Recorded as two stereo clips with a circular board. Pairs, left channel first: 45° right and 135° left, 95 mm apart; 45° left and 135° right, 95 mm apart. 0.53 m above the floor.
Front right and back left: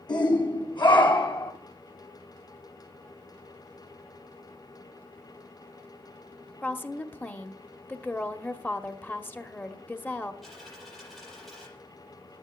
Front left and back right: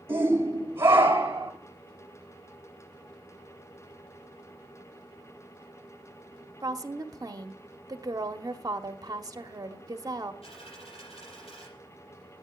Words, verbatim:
Crossing the plain, the girl and her father passed a herd of gazelle.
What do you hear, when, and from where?
0.1 s a shout: 75° right, 1.8 m; by 1.5 s 70° right, 2.5 m
6.6 s a woman speaking: 105° right, 0.9 m
10.4 s a dropped coin: 45° left, 6.5 m